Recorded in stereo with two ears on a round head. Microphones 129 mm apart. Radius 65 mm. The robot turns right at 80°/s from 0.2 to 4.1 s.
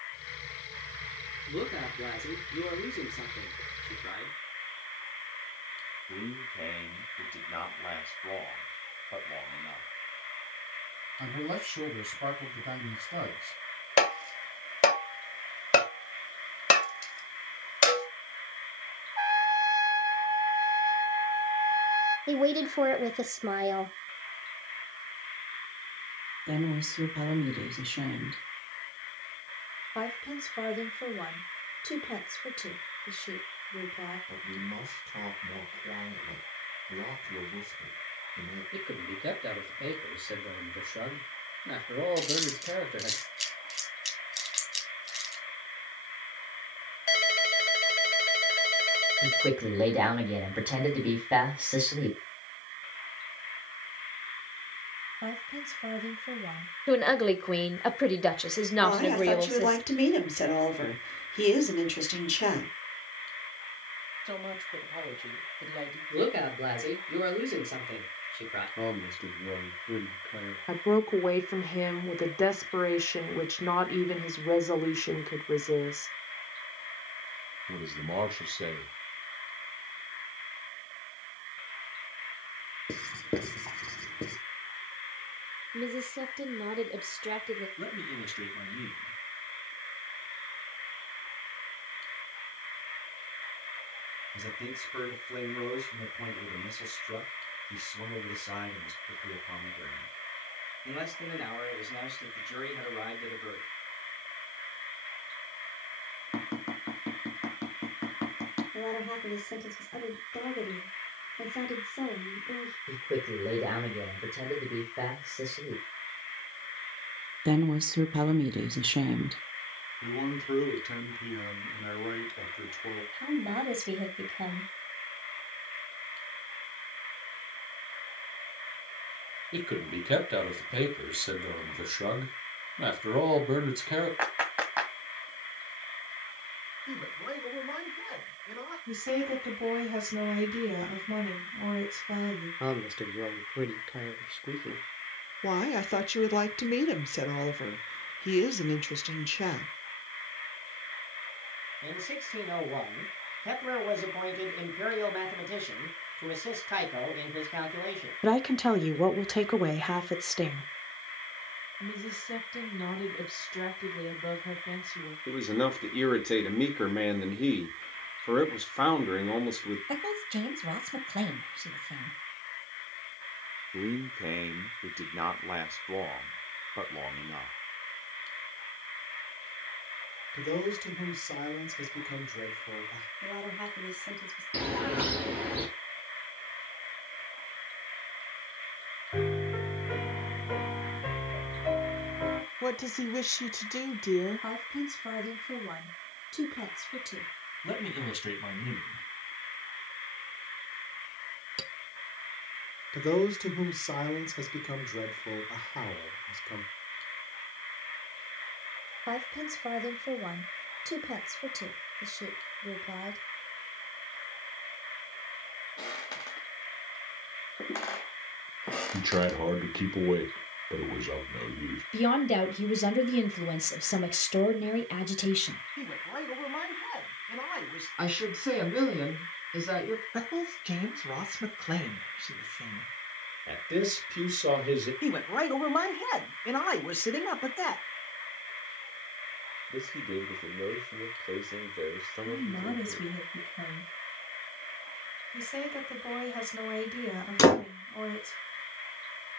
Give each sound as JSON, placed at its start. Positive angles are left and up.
{"t": 1.5, "sound": "a woman speaking", "azimuth_deg": -35, "distance_m": 4.5}
{"t": 6.1, "sound": "a man speaking", "side_deg": 10, "distance_m": 2.5}
{"t": 11.2, "sound": "a man speaking", "side_deg": -45, "distance_m": 5.5}
{"t": 14.0, "sound": "tapping", "side_deg": 55, "distance_m": 1.9}
{"t": 19.2, "sound": "a trumpet", "side_deg": -25, "distance_m": 1.0}
{"t": 22.3, "sound": "a woman speaking", "side_deg": -25, "distance_m": 1.1}
{"t": 26.5, "sound": "a woman speaking", "side_deg": -40, "distance_m": 5.0}
{"t": 29.9, "sound": "a woman speaking", "side_deg": 10, "distance_m": 2.5}
{"t": 34.3, "sound": "a man speaking", "side_deg": -45, "distance_m": 3.0}
{"t": 38.7, "sound": "a man speaking", "side_deg": -35, "distance_m": 5.0}
{"t": 42.2, "sound": "chewing", "side_deg": 0, "distance_m": 3.0}
{"t": 47.1, "sound": "a ringtone", "side_deg": 55, "distance_m": 1.4}
{"t": 49.2, "sound": "a man speaking", "side_deg": -10, "distance_m": 3.5}
{"t": 55.2, "sound": "a woman speaking", "side_deg": -45, "distance_m": 1.9}
{"t": 56.9, "sound": "a woman speaking", "side_deg": 5, "distance_m": 1.4}
{"t": 58.8, "sound": "a woman speaking", "side_deg": 50, "distance_m": 3.0}
{"t": 64.2, "sound": "a woman speaking", "side_deg": -30, "distance_m": 2.5}
{"t": 66.1, "sound": "a woman speaking", "side_deg": -60, "distance_m": 2.5}
{"t": 68.8, "sound": "a man speaking", "side_deg": 0, "distance_m": 4.5}
{"t": 70.7, "sound": "a woman speaking", "side_deg": 20, "distance_m": 1.2}
{"t": 77.7, "sound": "a man speaking", "side_deg": -35, "distance_m": 1.6}
{"t": 82.9, "sound": "writing", "side_deg": 10, "distance_m": 2.0}
{"t": 85.7, "sound": "a woman speaking", "side_deg": -35, "distance_m": 1.5}
{"t": 87.8, "sound": "a man speaking", "side_deg": 45, "distance_m": 5.0}
{"t": 94.3, "sound": "a man speaking", "side_deg": 5, "distance_m": 5.5}
{"t": 100.8, "sound": "a man speaking", "side_deg": 0, "distance_m": 5.0}
{"t": 106.3, "sound": "tapping", "side_deg": 20, "distance_m": 2.5}
{"t": 108.7, "sound": "a woman speaking", "side_deg": 25, "distance_m": 2.5}
{"t": 112.9, "sound": "a man speaking", "side_deg": -20, "distance_m": 2.5}
{"t": 117.5, "sound": "a woman speaking", "side_deg": -35, "distance_m": 0.8}
{"t": 120.0, "sound": "a man speaking", "side_deg": 65, "distance_m": 3.0}
{"t": 123.1, "sound": "a woman speaking", "side_deg": -35, "distance_m": 3.0}
{"t": 129.5, "sound": "a man speaking", "side_deg": -35, "distance_m": 3.0}
{"t": 134.2, "sound": "a clap", "side_deg": -10, "distance_m": 2.0}
{"t": 136.9, "sound": "a man speaking", "side_deg": 5, "distance_m": 5.0}
{"t": 138.9, "sound": "a woman speaking", "side_deg": -60, "distance_m": 3.5}
{"t": 142.6, "sound": "a man speaking", "side_deg": -10, "distance_m": 1.1}
{"t": 145.4, "sound": "a woman speaking", "side_deg": 45, "distance_m": 1.0}
{"t": 151.8, "sound": "a man speaking", "side_deg": -15, "distance_m": 3.5}
{"t": 158.2, "sound": "a woman speaking", "side_deg": 0, "distance_m": 1.1}
{"t": 161.8, "sound": "a woman speaking", "side_deg": 35, "distance_m": 3.5}
{"t": 165.3, "sound": "a man speaking", "side_deg": 5, "distance_m": 1.4}
{"t": 169.9, "sound": "a woman speaking", "side_deg": -40, "distance_m": 1.8}
{"t": 173.7, "sound": "a man speaking", "side_deg": -20, "distance_m": 0.8}
{"t": 180.3, "sound": "a man speaking", "side_deg": 65, "distance_m": 3.5}
{"t": 183.2, "sound": "a woman speaking", "side_deg": -10, "distance_m": 4.5}
{"t": 184.5, "sound": "a bird", "side_deg": -10, "distance_m": 3.0}
{"t": 189.1, "sound": "a piano", "side_deg": 5, "distance_m": 5.0}
{"t": 192.6, "sound": "a woman speaking", "side_deg": 20, "distance_m": 1.1}
{"t": 194.4, "sound": "a woman speaking", "side_deg": 0, "distance_m": 3.5}
{"t": 197.6, "sound": "a man speaking", "side_deg": 40, "distance_m": 3.5}
{"t": 201.6, "sound": "a clink", "side_deg": -35, "distance_m": 0.9}
{"t": 202.9, "sound": "a man speaking", "side_deg": 25, "distance_m": 1.7}
{"t": 209.1, "sound": "a woman speaking", "side_deg": -25, "distance_m": 1.5}
{"t": 215.8, "sound": "footsteps", "side_deg": 25, "distance_m": 3.0}
{"t": 218.9, "sound": "a man speaking", "side_deg": -30, "distance_m": 1.3}
{"t": 221.9, "sound": "a woman speaking", "side_deg": 50, "distance_m": 1.9}
{"t": 225.8, "sound": "a man speaking", "side_deg": 10, "distance_m": 3.0}
{"t": 228.0, "sound": "a woman speaking", "side_deg": -5, "distance_m": 4.5}
{"t": 230.1, "sound": "a woman speaking", "side_deg": -10, "distance_m": 4.5}
{"t": 233.5, "sound": "a man speaking", "side_deg": -55, "distance_m": 2.5}
{"t": 235.0, "sound": "a man speaking", "side_deg": 15, "distance_m": 1.2}
{"t": 239.7, "sound": "a man speaking", "side_deg": -30, "distance_m": 1.9}
{"t": 242.2, "sound": "a woman speaking", "side_deg": 40, "distance_m": 5.5}
{"t": 245.3, "sound": "a woman speaking", "side_deg": 5, "distance_m": 5.0}
{"t": 247.4, "sound": "a door slam", "side_deg": 25, "distance_m": 3.5}